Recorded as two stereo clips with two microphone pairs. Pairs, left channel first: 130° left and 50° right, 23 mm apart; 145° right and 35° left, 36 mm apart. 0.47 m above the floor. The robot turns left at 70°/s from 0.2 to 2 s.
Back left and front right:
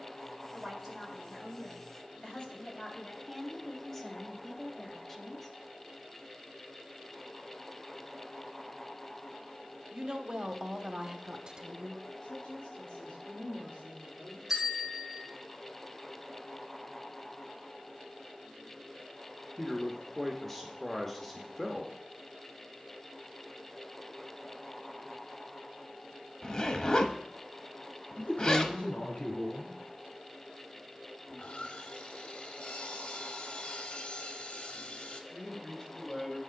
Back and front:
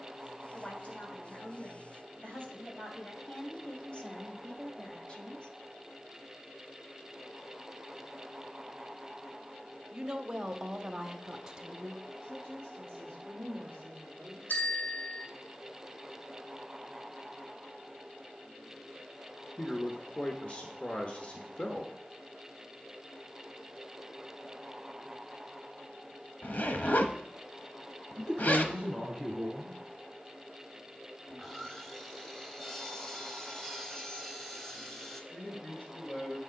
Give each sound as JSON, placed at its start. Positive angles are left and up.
{"t": 0.5, "sound": "a woman speaking", "azimuth_deg": -95, "distance_m": 3.0}
{"t": 3.3, "sound": "a woman speaking", "azimuth_deg": -175, "distance_m": 1.0}
{"t": 9.9, "sound": "a woman speaking", "azimuth_deg": -30, "distance_m": 1.0}
{"t": 12.2, "sound": "a woman speaking", "azimuth_deg": 145, "distance_m": 4.5}
{"t": 14.5, "sound": "a bell", "azimuth_deg": -130, "distance_m": 3.5}
{"t": 19.6, "sound": "a man speaking", "azimuth_deg": -160, "distance_m": 0.9}
{"t": 26.4, "sound": "a zipper", "azimuth_deg": 180, "distance_m": 0.8}
{"t": 28.2, "sound": "a man speaking", "azimuth_deg": 130, "distance_m": 4.5}
{"t": 31.3, "sound": "sawing", "azimuth_deg": 135, "distance_m": 1.1}
{"t": 35.3, "sound": "a man speaking", "azimuth_deg": 180, "distance_m": 1.9}